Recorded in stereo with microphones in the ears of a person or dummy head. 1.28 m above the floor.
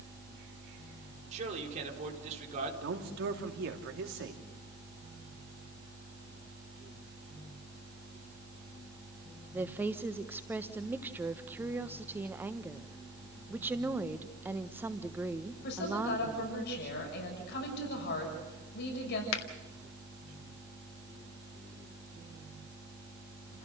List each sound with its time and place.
1.3 s a man speaking: 45° right (ahead or behind), 4 m
2.8 s a man speaking: 65° right (ahead or behind), 2.5 m
9.5 s a woman speaking: 10° right (ahead or behind), 1.0 m
15.6 s a woman speaking: 65° left (ahead or behind), 6.5 m
19.3 s a finger snap: 80° left, 1.8 m